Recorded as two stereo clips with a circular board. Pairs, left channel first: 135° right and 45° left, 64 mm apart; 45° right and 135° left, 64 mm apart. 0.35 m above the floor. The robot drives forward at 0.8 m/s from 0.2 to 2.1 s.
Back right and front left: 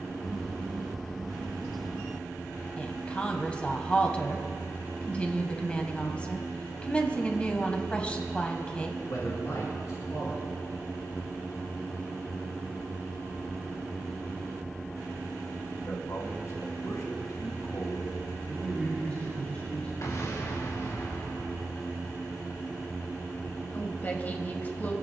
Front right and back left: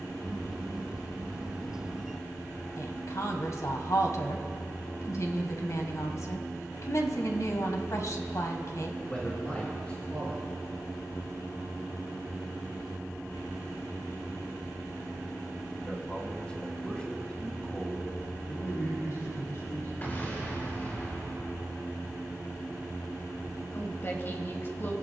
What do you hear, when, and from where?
2.8 s a woman speaking: 65° right, 1.7 m
9.1 s a man speaking: 115° right, 3.5 m
15.8 s a man speaking: 115° right, 2.5 m
18.5 s a man speaking: 70° right, 4 m
20.0 s an explosion: 105° right, 5.5 m
23.7 s a woman speaking: 85° right, 2 m